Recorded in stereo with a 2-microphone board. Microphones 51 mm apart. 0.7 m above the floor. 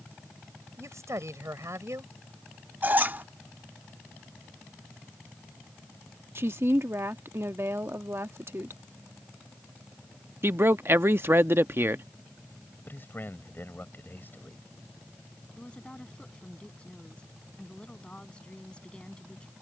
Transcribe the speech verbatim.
You've studied her, have you? She seemed wrapped in a veil of lassitude. She broke every thread that appeared. But his friend had interrupted hastily. It was about a foot from Duke's nose, and the little dog's dreams began to be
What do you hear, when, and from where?
0.8 s a woman speaking: 75° right (ahead or behind)
2.8 s a squeak: 40° right (ahead or behind)
6.3 s a woman speaking: 55° right (ahead or behind)
10.4 s a man speaking: 50° right (ahead or behind)
12.9 s a man speaking: 45° left (ahead or behind)
15.6 s a woman speaking: 20° left (ahead or behind)